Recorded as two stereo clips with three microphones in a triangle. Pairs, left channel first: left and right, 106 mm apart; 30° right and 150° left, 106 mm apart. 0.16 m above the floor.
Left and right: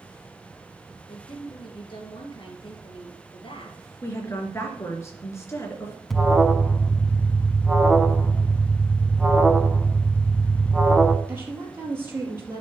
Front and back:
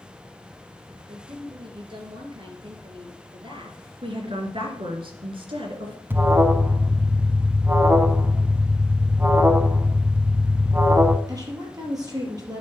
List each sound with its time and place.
1.1 s a woman speaking: 120° left, 3 m
4.0 s a woman speaking: 150° left, 3 m
6.1 s an alarm: straight behind, 0.8 m
11.3 s a woman speaking: 160° right, 4 m